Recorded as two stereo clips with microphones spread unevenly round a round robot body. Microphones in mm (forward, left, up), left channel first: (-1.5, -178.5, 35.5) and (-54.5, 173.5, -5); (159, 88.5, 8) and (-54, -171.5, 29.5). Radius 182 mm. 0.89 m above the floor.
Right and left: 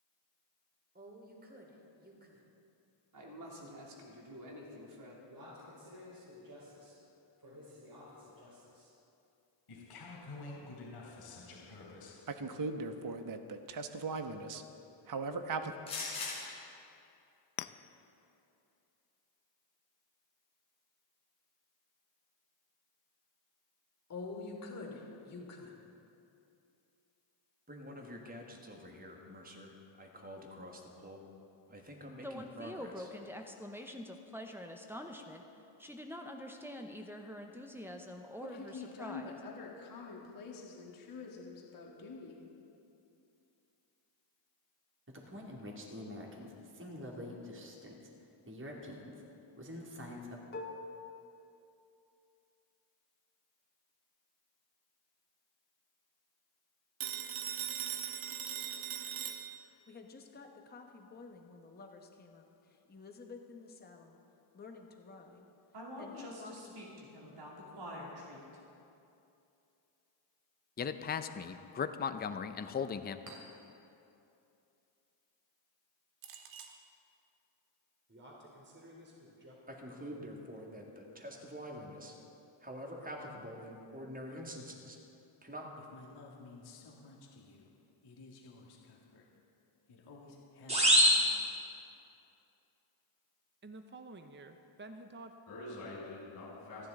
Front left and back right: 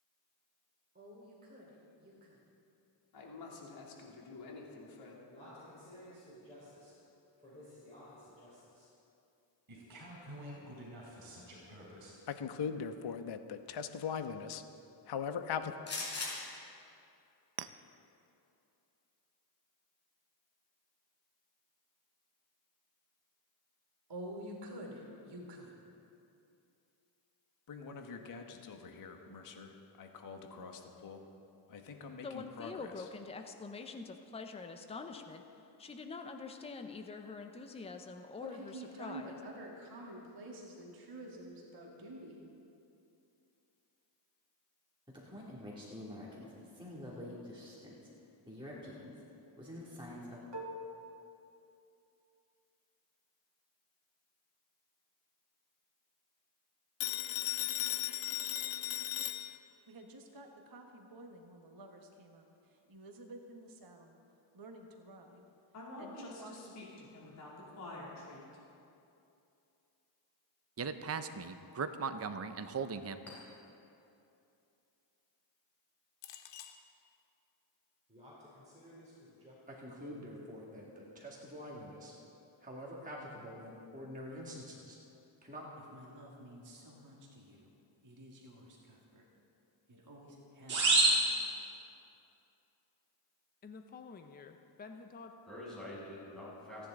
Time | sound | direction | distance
0.9 | a woman speaking | 165° left | 3 m
3.1 | a man speaking | 65° left | 3 m
5.3 | a man speaking | 125° left | 4.5 m
9.7 | a man speaking | 105° right | 4 m
12.3 | a man speaking | 65° left | 0.8 m
15.9 | a gunshot | 10° right | 5 m
17.6 | a clink | 120° right | 0.5 m
24.1 | a woman speaking | 130° right | 2.5 m
27.7 | a man speaking | 40° left | 1.5 m
32.2 | a woman speaking | 45° left | 0.8 m
38.4 | a woman speaking | 115° right | 2 m
45.1 | a man speaking | 150° left | 2.5 m
50.5 | dishes clattering | 145° right | 1.7 m
57.0 | a phone ringing | 60° left | 0.8 m
59.9 | a woman speaking | 145° right | 1.5 m
65.7 | a woman speaking | 95° left | 2.5 m
70.8 | a man speaking | 140° right | 0.6 m
73.3 | a clink | 140° left | 2.5 m
76.2 | a clink | 60° left | 1.2 m
78.1 | a man speaking | 160° left | 2.5 m
79.7 | a man speaking | 160° left | 2 m
85.8 | a man speaking | 100° right | 2 m
90.7 | a siren | 170° left | 3 m
93.6 | a woman speaking | 85° left | 0.7 m
95.5 | a man speaking | 35° right | 6.5 m